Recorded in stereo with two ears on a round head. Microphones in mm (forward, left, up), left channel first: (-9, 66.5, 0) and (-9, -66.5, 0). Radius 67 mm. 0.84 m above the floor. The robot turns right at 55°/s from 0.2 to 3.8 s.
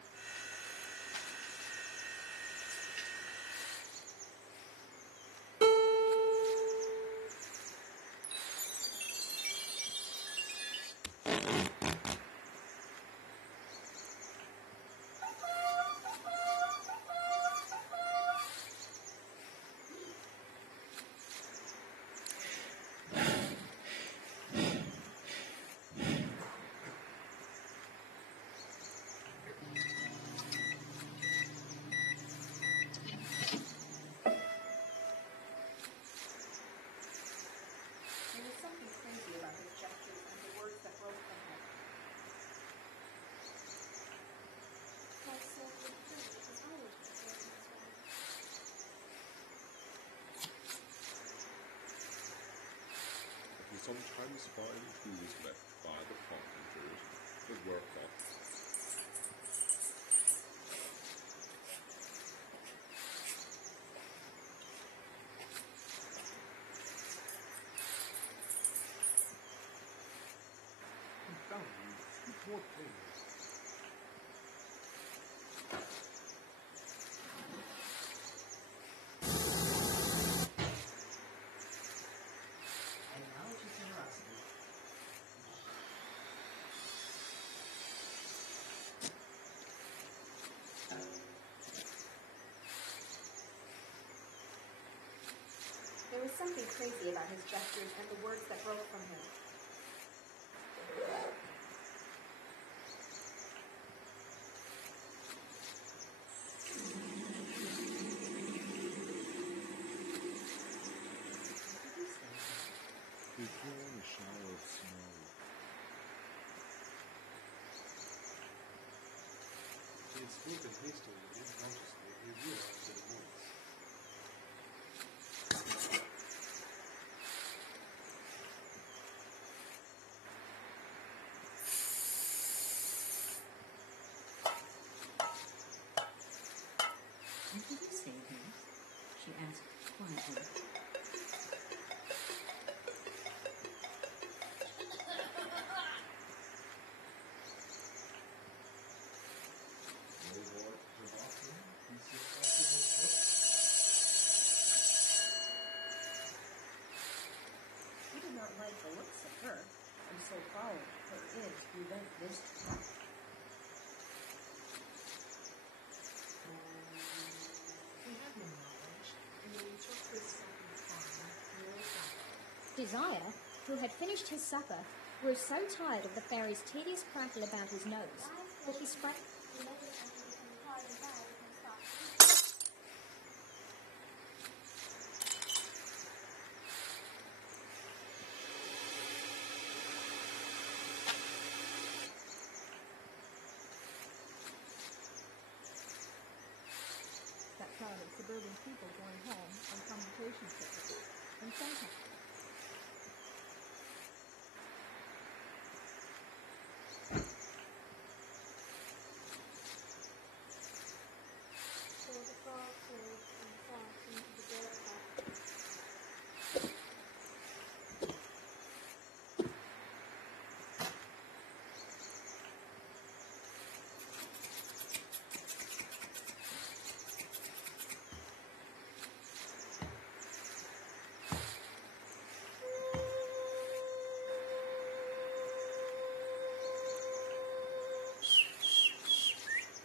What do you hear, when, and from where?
1.1 s a clap: 45° left (ahead or behind), 3.5 m; by 1.3 s 50° left (ahead or behind), 3.5 m
5.6 s a guitar: 60° right (ahead or behind), 1.3 m
8.2 s a chime: 10° right (ahead or behind), 1.0 m
11.0 s tape being pulled: 5° left (ahead or behind), 0.6 m
15.2 s a violin: 30° right (ahead or behind), 1.3 m
19.9 s a gasp: 50° left (ahead or behind), 2 m
22.3 s breathing: 60° right (ahead or behind), 0.6 m
26.4 s a cough: 10° right (ahead or behind), 6.5 m
29.6 s a microwave: 45° left (ahead or behind), 0.6 m
34.2 s a piano: 60° right (ahead or behind), 1.3 m
38.3 s a woman speaking: 30° right (ahead or behind), 2.5 m
45.2 s a woman speaking: 45° right (ahead or behind), 2 m
50.3 s scissors: centre (ahead or behind), 1.3 m
53.6 s a man speaking: 70° left (ahead or behind), 0.9 m
58.2 s keys jangling: 15° right (ahead or behind), 3.5 m
60.7 s a squeak: 75° right (ahead or behind), 2.5 m
67.3 s keys jangling: 65° right (ahead or behind), 2.5 m
71.2 s a man speaking: 15° left (ahead or behind), 1.0 m
75.7 s a gunshot: 20° left (ahead or behind), 2 m
77.2 s a splash: 10° right (ahead or behind), 1.2 m
79.2 s ticking: 25° left (ahead or behind), 0.6 m
80.6 s a door slam: 70° right (ahead or behind), 5.5 m
83.1 s a man speaking: 20° right (ahead or behind), 6.5 m
85.3 s sawing: 45° right (ahead or behind), 4.5 m
89.0 s tape being pulled: 50° left (ahead or behind), 0.5 m
90.9 s a snare drum: 25° left (ahead or behind), 3 m
96.1 s a woman speaking: 30° right (ahead or behind), 2.0 m
100.8 s a zipper: 5° left (ahead or behind), 5 m
106.3 s a running tap: 45° right (ahead or behind), 0.9 m
111.7 s a woman speaking: 30° right (ahead or behind), 2.5 m
113.4 s a man speaking: 15° left (ahead or behind), 0.6 m
120.1 s a man speaking: 65° right (ahead or behind), 2 m
125.5 s writing: 75° left (ahead or behind), 1.4 m
131.6 s a hiss: centre (ahead or behind), 2.5 m
134.4 s tapping: 25° left (ahead or behind), 0.8 m
137.5 s a woman speaking: 55° right (ahead or behind), 1.5 m
140.2 s a ringtone: 65° right (ahead or behind), 2 m
144.6 s a cough: 25° right (ahead or behind), 6.5 m
150.2 s a man speaking: 75° right (ahead or behind), 5 m
152.4 s a bell: 15° left (ahead or behind), 0.7 m
158.1 s a woman speaking: 15° left (ahead or behind), 2 m
162.6 s a whoosh: 40° right (ahead or behind), 1.5 m
166.4 s a piano: 10° right (ahead or behind), 6.5 m
168.0 s a woman speaking: 40° right (ahead or behind), 4 m
172.8 s a man speaking: 30° left (ahead or behind), 0.7 m
178.1 s a woman speaking: 20° left (ahead or behind), 4 m
182.2 s breaking glass: 20° right (ahead or behind), 0.5 m
185.2 s a clink: 5° right (ahead or behind), 0.6 m
188.0 s a hair dryer: 50° right (ahead or behind), 1.2 m
191.1 s a clap: 40° left (ahead or behind), 0.7 m
197.6 s a woman speaking: 20° right (ahead or behind), 0.9 m
200.9 s a cowbell: 75° right (ahead or behind), 5 m
207.1 s a whoosh: 45° left (ahead or behind), 0.5 m
212.1 s a woman speaking: 15° left (ahead or behind), 2.5 m
215.2 s a whoosh: 35° left (ahead or behind), 0.5 m
220.8 s knocking: 25° right (ahead or behind), 0.7 m
224.0 s scissors: 35° right (ahead or behind), 1.3 m
228.1 s a thud: 10° left (ahead or behind), 3 m
232.6 s a flute: 20° right (ahead or behind), 1.5 m
238.2 s a bird: 20° right (ahead or behind), 0.9 m